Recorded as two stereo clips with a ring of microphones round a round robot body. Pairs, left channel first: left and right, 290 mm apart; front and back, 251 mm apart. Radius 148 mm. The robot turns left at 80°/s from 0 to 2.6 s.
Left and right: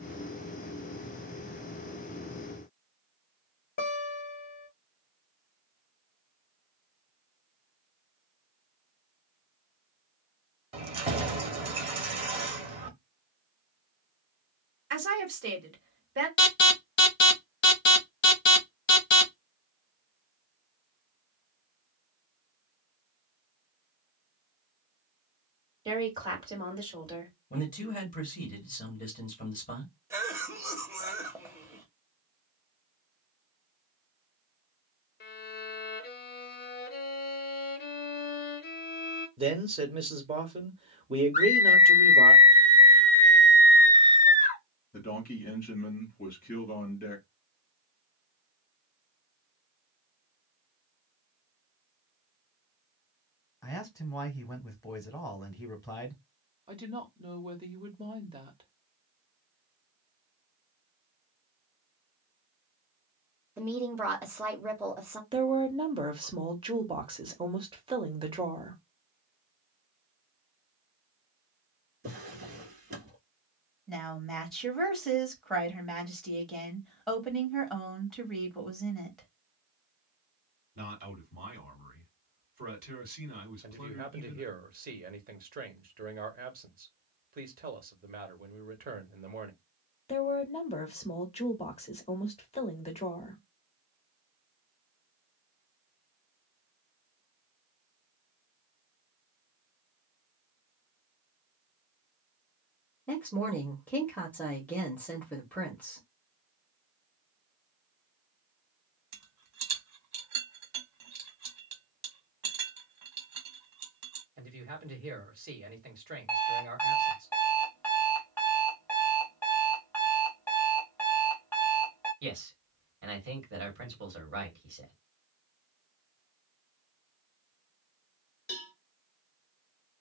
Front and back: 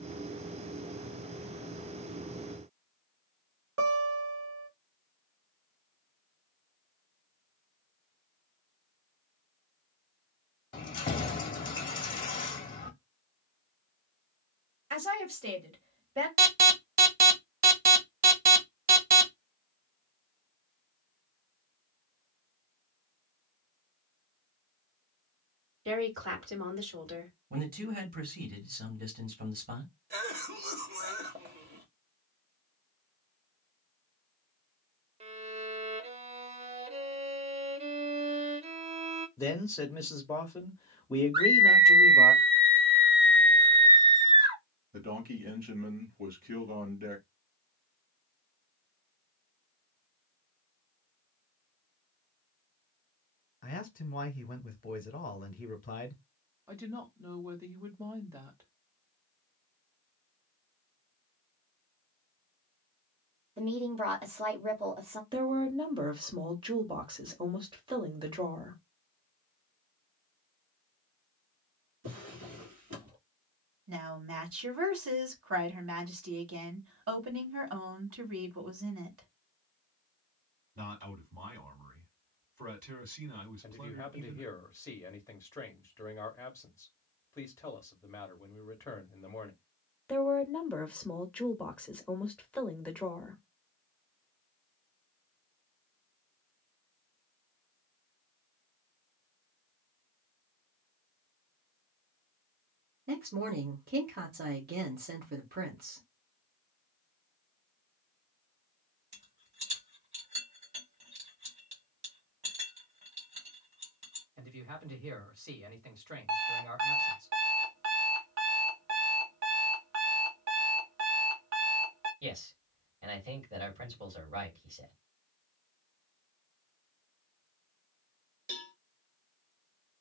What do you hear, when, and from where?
3.8 s a guitar: 150° left, 1.4 m
10.7 s keys jangling: 45° right, 1.0 m
14.9 s a woman speaking: 125° right, 1.4 m
16.4 s an alarm: 135° left, 1.3 m
25.9 s a woman speaking: 160° right, 2 m
27.5 s a man speaking: 140° left, 2 m
30.1 s a cough: 165° right, 1.2 m
35.2 s a violin: 125° left, 0.6 m
39.4 s a man speaking: 60° right, 0.9 m
41.3 s a scream: 130° left, 1.0 m
44.9 s a man speaking: 140° left, 1.6 m
53.6 s a man speaking: 20° left, 1.2 m
56.7 s a woman speaking: 120° right, 0.9 m
63.6 s a woman speaking: 160° right, 1.0 m
65.3 s a woman speaking: 140° right, 0.9 m
72.0 s a drawer: 150° right, 1.4 m
73.9 s a woman speaking: straight behind, 1.4 m
80.8 s a man speaking: 135° right, 2 m
83.6 s a man speaking: 70° right, 0.9 m
90.1 s a woman speaking: 75° left, 0.9 m
103.1 s a woman speaking: 170° left, 1.0 m
109.1 s a rattle: 115° right, 1.6 m
114.4 s a man speaking: 135° right, 1.7 m
116.3 s an alarm clock: 175° left, 1.1 m
122.2 s a man speaking: 125° right, 1.8 m
128.5 s a cowbell: 135° left, 2 m